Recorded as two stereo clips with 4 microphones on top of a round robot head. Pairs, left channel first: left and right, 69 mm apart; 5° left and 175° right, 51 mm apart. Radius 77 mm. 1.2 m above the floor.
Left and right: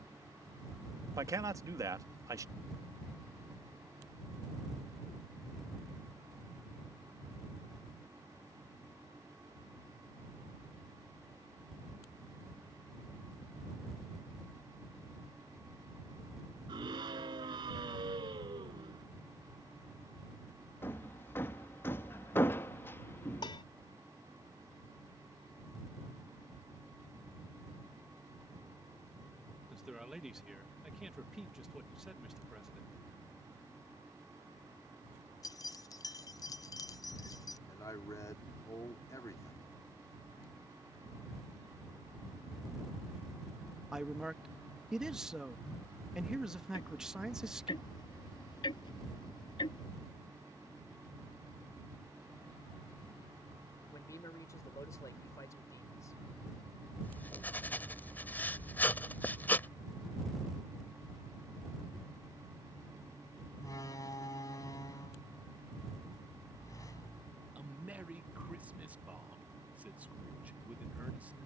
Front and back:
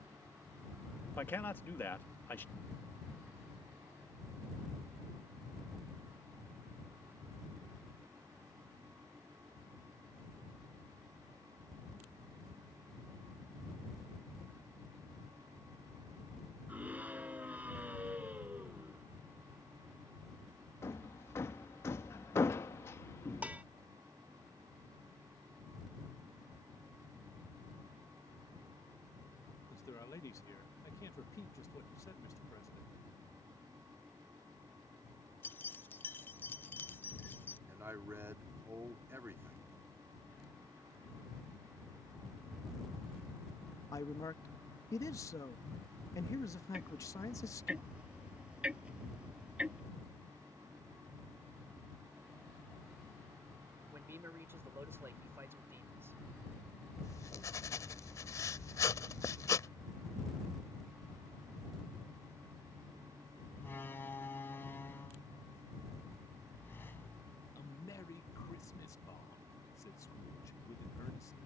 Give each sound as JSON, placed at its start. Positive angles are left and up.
{"t": 1.2, "sound": "a man speaking", "azimuth_deg": -50}
{"t": 16.7, "sound": "a scream", "azimuth_deg": -110}
{"t": 20.8, "sound": "hammering", "azimuth_deg": 35}
{"t": 23.4, "sound": "dishes clattering", "azimuth_deg": 120}
{"t": 29.7, "sound": "a man speaking", "azimuth_deg": -5}
{"t": 35.4, "sound": "keys jangling", "azimuth_deg": 55}
{"t": 37.7, "sound": "a man speaking", "azimuth_deg": 140}
{"t": 43.9, "sound": "a man speaking", "azimuth_deg": -10}
{"t": 46.7, "sound": "ticking", "azimuth_deg": 115}
{"t": 53.9, "sound": "a man speaking", "azimuth_deg": 140}
{"t": 57.0, "sound": "writing", "azimuth_deg": 25}
{"t": 63.6, "sound": "a door slam", "azimuth_deg": 50}
{"t": 67.5, "sound": "a man speaking", "azimuth_deg": -20}